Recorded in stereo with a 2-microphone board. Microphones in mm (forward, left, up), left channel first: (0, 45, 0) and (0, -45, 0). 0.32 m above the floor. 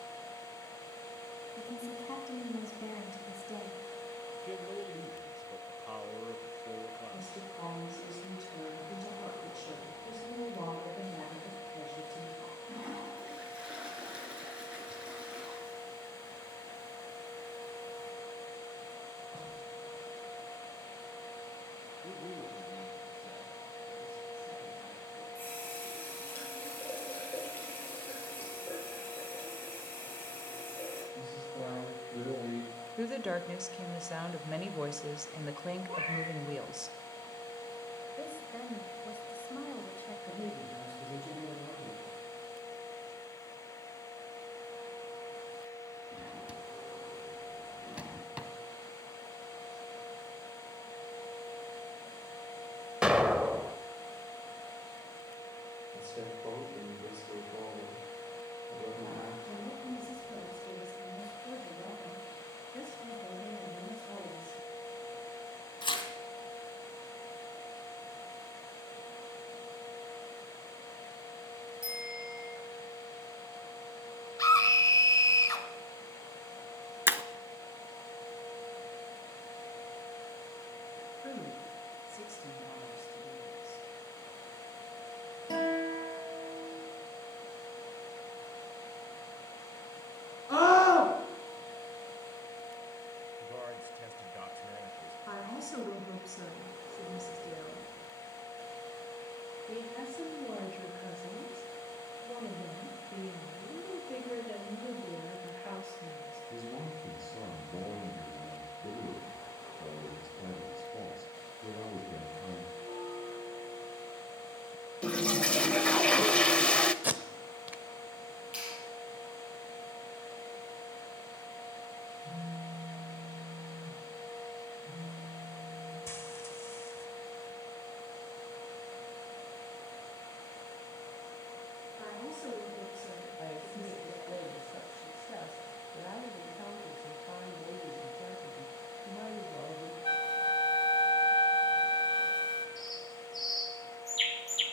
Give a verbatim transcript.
You can see Captain Nemo's bearing to this day. You have no illusions about the power of the four clouds. As the promises return into Hertfordshire, is no longer a matter of pleasure to me. You agree with me, man. Through the darkness came the sound of many voices and the clink of moving wheels. This, then, was the smile which I could read. I stepped both in briskly forward. I looked around. And looked Missus Phillips gave us a most cordial welcome. This was building and then as always. Food, sixteen dollars to do this. I also will hope so, said Missus Dale. We have some larger cousins, one of them being a little bigger than the door of the house mouse. His wife and son born in his own bitterly, though his family was false, he had always been kind. I admit display with such success that out of encounters some fine ladies and gentlemen, you might as well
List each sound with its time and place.
1.6 s a woman speaking: 35° left (ahead or behind), 2.5 m
4.4 s a man speaking: 5° right (ahead or behind), 1.0 m
7.1 s a woman speaking: 40° left (ahead or behind), 7.5 m
12.4 s a toilet flushing: 15° right (ahead or behind), 3.5 m
19.3 s knocking: 20° right (ahead or behind), 5.5 m
22.0 s a man speaking: 25° left (ahead or behind), 7.5 m
25.4 s a running tap: 20° left (ahead or behind), 5.5 m
31.1 s a man speaking: 50° left (ahead or behind), 7 m
33.0 s a woman speaking: 5° right (ahead or behind), 0.9 m
35.9 s a cat meowing: 85° right, 1.9 m
38.2 s a woman speaking: 20° left (ahead or behind), 1.2 m
40.3 s a man speaking: 25° left (ahead or behind), 5 m
46.1 s a drawer: 15° right (ahead or behind), 1.0 m
53.0 s an explosion: 10° right (ahead or behind), 0.9 m
55.9 s a man speaking: 20° right (ahead or behind), 6.5 m
59.4 s a woman speaking: centre (ahead or behind), 6 m
65.8 s tearing paper: 65° left (ahead or behind), 2 m
71.8 s a bicycle bell: 10° right (ahead or behind), 4.5 m
74.4 s a scream: 40° left (ahead or behind), 1.1 m
77.1 s breaking glass: 25° right (ahead or behind), 0.6 m
81.0 s a woman speaking: 30° left (ahead or behind), 2 m
85.5 s a guitar: 50° left (ahead or behind), 5 m
90.5 s a scream: 35° left (ahead or behind), 4 m
93.4 s a man speaking: 20° right (ahead or behind), 1.3 m
95.3 s a woman speaking: 40° left (ahead or behind), 3 m
99.7 s a woman speaking: 10° left (ahead or behind), 5 m
106.5 s a man speaking: 40° left (ahead or behind), 5 m
112.8 s a bell: 75° right (ahead or behind), 2.5 m
115.0 s a toilet flushing: 15° left (ahead or behind), 0.7 m
117.0 s tape being pulled: 20° right (ahead or behind), 0.7 m
118.5 s a clap: 10° right (ahead or behind), 6 m
122.2 s a phone buzzing: 5° left (ahead or behind), 6 m
126.1 s frying: 30° left (ahead or behind), 0.9 m
132.0 s a woman speaking: 15° left (ahead or behind), 5 m
133.4 s a woman speaking: 30° left (ahead or behind), 1.6 m
140.0 s a flute: 75° left (ahead or behind), 1.2 m
142.8 s a bird: centre (ahead or behind), 3 m